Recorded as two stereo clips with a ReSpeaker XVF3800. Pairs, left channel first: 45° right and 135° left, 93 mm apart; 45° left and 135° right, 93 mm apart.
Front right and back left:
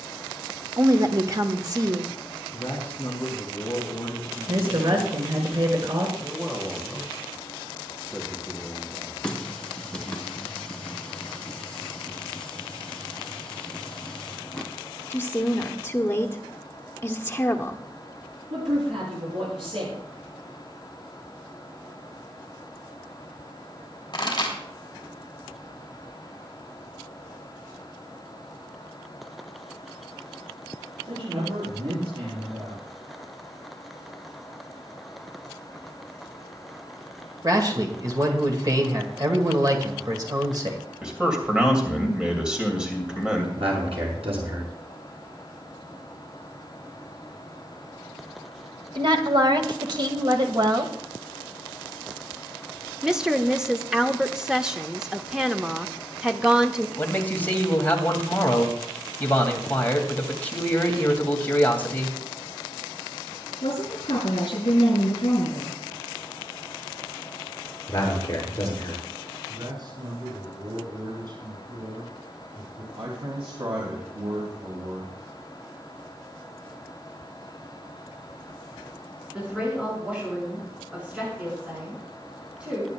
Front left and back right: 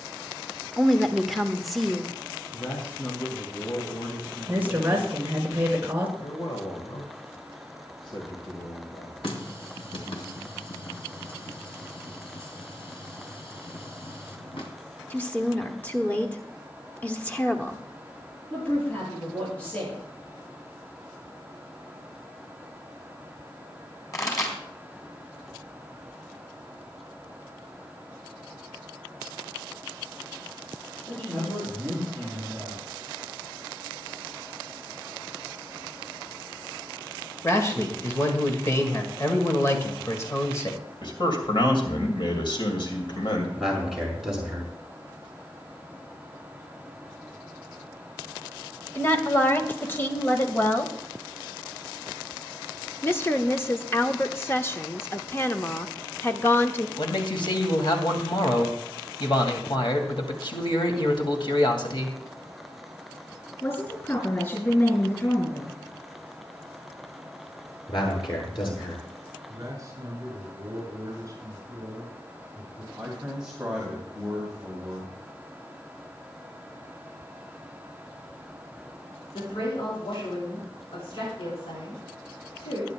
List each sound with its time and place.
0.8 s a woman speaking: 135° left, 1.1 m
2.5 s a man speaking: 20° left, 3 m
4.5 s a woman speaking: 155° left, 4.5 m
6.2 s a man speaking: 60° left, 2 m
9.2 s a running tap: 35° left, 2 m
15.1 s a woman speaking: 10° right, 1.2 m
18.5 s a woman speaking: 120° left, 8.5 m
24.1 s a pop: 5° right, 3.5 m
31.1 s a man speaking: 130° left, 8.5 m
37.4 s a man speaking: 95° left, 1.8 m
41.0 s a man speaking: 55° left, 3 m
43.6 s a man speaking: 140° left, 6 m
49.0 s a woman speaking: 110° left, 1.8 m
53.0 s a woman speaking: 60° left, 0.8 m
57.0 s a man speaking: 25° left, 2.5 m
63.6 s a woman speaking: 15° right, 5 m
67.9 s a man speaking: 15° left, 7.5 m
69.5 s a man speaking: 170° left, 7 m
72.9 s a man speaking: 140° left, 3 m
79.3 s a woman speaking: 60° left, 6 m